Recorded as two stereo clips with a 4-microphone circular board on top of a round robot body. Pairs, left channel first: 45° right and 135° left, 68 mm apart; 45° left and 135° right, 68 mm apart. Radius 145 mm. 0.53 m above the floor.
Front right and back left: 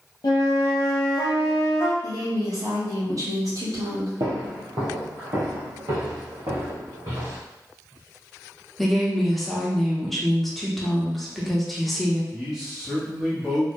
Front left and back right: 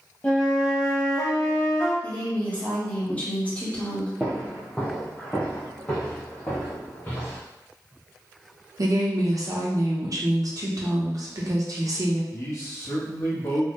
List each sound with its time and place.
0.2 s a flute: 25° right, 0.5 m
2.0 s a woman speaking: 115° left, 1.7 m
4.2 s footsteps: 140° left, 0.9 m; by 7.4 s 110° left, 2.5 m
8.8 s a woman speaking: 135° right, 1.2 m
12.3 s a man speaking: 55° left, 1.3 m